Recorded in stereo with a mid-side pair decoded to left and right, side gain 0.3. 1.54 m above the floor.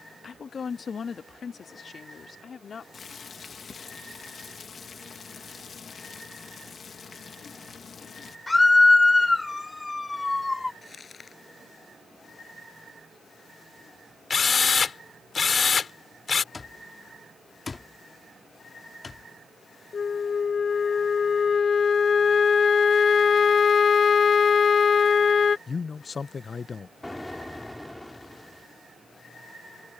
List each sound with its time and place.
0.2 s a woman speaking: 60° left
2.9 s boiling: 60° left
8.5 s a scream: 30° left
10.8 s crumpling: 55° left
14.3 s a drill: 60° left
16.5 s an alarm clock: 45° left
19.9 s a flute: 60° left
25.7 s a man speaking: 55° left
27.0 s an explosion: 15° left